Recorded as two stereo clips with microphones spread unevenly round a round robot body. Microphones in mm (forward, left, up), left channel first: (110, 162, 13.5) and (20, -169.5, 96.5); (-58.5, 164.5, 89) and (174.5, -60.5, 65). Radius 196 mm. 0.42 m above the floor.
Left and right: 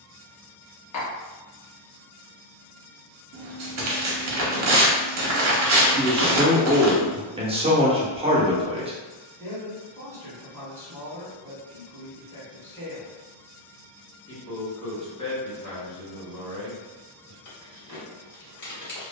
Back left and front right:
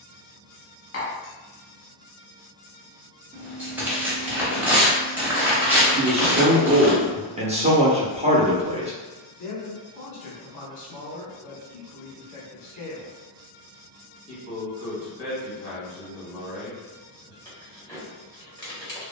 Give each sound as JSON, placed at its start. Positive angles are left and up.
{"t": 0.9, "sound": "tapping", "azimuth_deg": 80, "distance_m": 1.1}
{"t": 3.3, "sound": "tearing paper", "azimuth_deg": -115, "distance_m": 0.7}
{"t": 6.0, "sound": "a man speaking", "azimuth_deg": -20, "distance_m": 0.8}
{"t": 9.4, "sound": "a man speaking", "azimuth_deg": 140, "distance_m": 1.2}
{"t": 14.3, "sound": "a man speaking", "azimuth_deg": 100, "distance_m": 1.9}
{"t": 17.4, "sound": "keys jangling", "azimuth_deg": 55, "distance_m": 1.7}